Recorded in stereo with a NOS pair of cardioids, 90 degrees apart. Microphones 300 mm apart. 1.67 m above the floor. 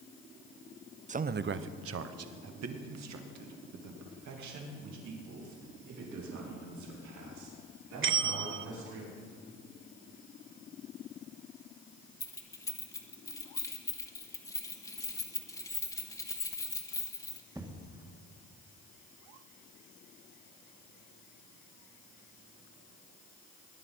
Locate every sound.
1.1 s a man speaking: 25° right, 0.8 m; by 9.0 s 80° right, 6.5 m
8.0 s a bell: 45° right, 0.6 m
12.2 s keys jangling: 10° left, 1.9 m
17.6 s an explosion: 15° right, 2.0 m